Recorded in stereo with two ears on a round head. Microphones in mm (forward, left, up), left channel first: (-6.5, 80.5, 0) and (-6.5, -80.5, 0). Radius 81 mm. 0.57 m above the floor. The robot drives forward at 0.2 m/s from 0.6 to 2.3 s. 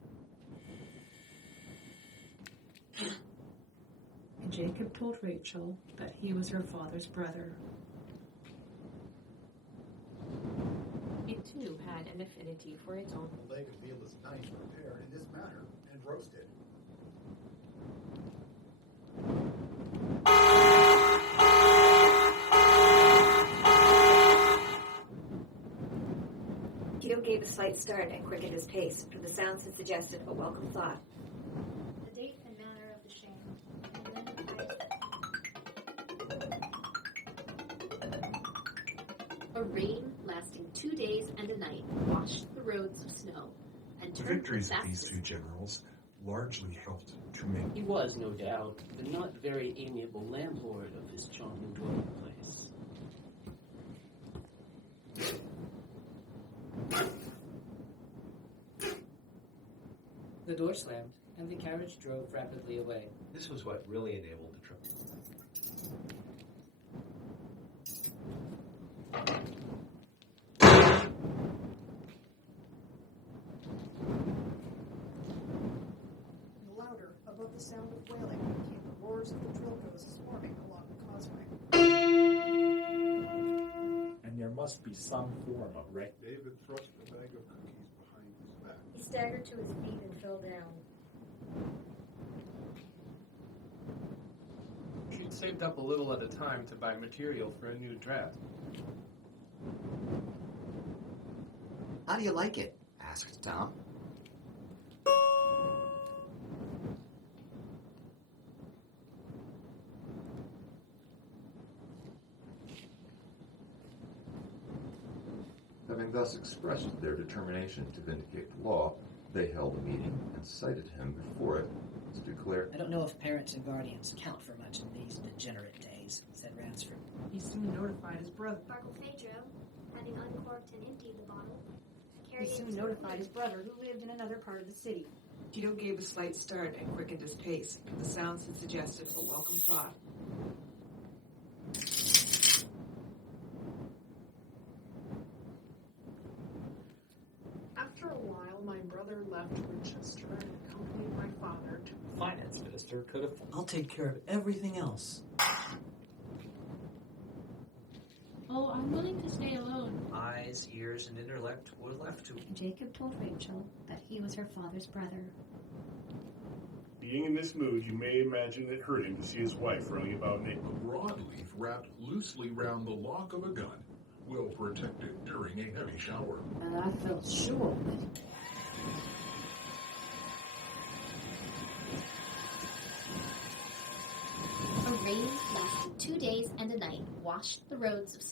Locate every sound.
2.9 s a gasp: 50° right (ahead or behind), 1.2 m
4.4 s a woman speaking: 40° right (ahead or behind), 1.2 m
11.3 s a woman speaking: 5° left (ahead or behind), 0.6 m
13.4 s a man speaking: 25° left (ahead or behind), 1.5 m
20.2 s a buzzer: 35° left (ahead or behind), 0.6 m
27.0 s a woman speaking: 10° right (ahead or behind), 1.5 m
32.0 s a woman speaking: 50° right (ahead or behind), 1.2 m
33.8 s a ringtone: 5° right (ahead or behind), 1.5 m
39.5 s a woman speaking: 25° right (ahead or behind), 0.8 m
44.2 s a man speaking: 15° right (ahead or behind), 1.2 m
47.8 s a woman speaking: 30° right (ahead or behind), 0.9 m
53.5 s footsteps: 40° right (ahead or behind), 0.8 m; by 54.5 s 15° left (ahead or behind), 0.8 m
55.1 s a zipper: 50° left (ahead or behind), 1.3 m
60.5 s a man speaking: 35° left (ahead or behind), 0.9 m
63.3 s a man speaking: 5° right (ahead or behind), 1.1 m
64.8 s keys jangling: 20° right (ahead or behind), 1.2 m
69.1 s a drawer: 60° left (ahead or behind), 0.6 m
70.6 s a door slam: 5° right (ahead or behind), 1.3 m
76.6 s a woman speaking: 20° left (ahead or behind), 1.1 m
81.7 s a piano: 25° left (ahead or behind), 1.7 m
84.2 s a man speaking: centre (ahead or behind), 1.2 m
86.2 s a man speaking: 35° left (ahead or behind), 1.8 m
88.9 s a woman speaking: 15° left (ahead or behind), 2.0 m
95.1 s a man speaking: 20° left (ahead or behind), 0.7 m
102.1 s a man speaking: 20° right (ahead or behind), 0.6 m
105.1 s a guitar: 15° left (ahead or behind), 1.1 m
115.9 s a man speaking: 35° left (ahead or behind), 1.0 m
122.7 s a man speaking: 35° left (ahead or behind), 0.8 m
127.3 s a woman speaking: centre (ahead or behind), 1.7 m
128.7 s a woman speaking: 60° right (ahead or behind), 1.4 m
132.4 s a woman speaking: 20° right (ahead or behind), 0.8 m
135.5 s a woman speaking: 30° right (ahead or behind), 1.4 m
139.1 s a hiss: 5° right (ahead or behind), 0.9 m
141.7 s crushing: 25° left (ahead or behind), 0.9 m
147.8 s a woman speaking: 10° left (ahead or behind), 1.9 m
152.1 s a man speaking: 35° right (ahead or behind), 0.9 m
153.5 s a man speaking: centre (ahead or behind), 0.9 m
155.4 s a clap: 20° left (ahead or behind), 1.6 m
158.5 s a woman speaking: 30° left (ahead or behind), 0.7 m
160.1 s a man speaking: 20° left (ahead or behind), 1.8 m
162.5 s a woman speaking: 45° left (ahead or behind), 1.9 m
167.0 s a man speaking: 20° right (ahead or behind), 0.7 m
170.6 s a man speaking: 30° right (ahead or behind), 1.2 m
176.6 s a woman speaking: 20° right (ahead or behind), 1.3 m
178.2 s a hair dryer: 35° left (ahead or behind), 0.9 m
184.8 s a woman speaking: 25° left (ahead or behind), 0.6 m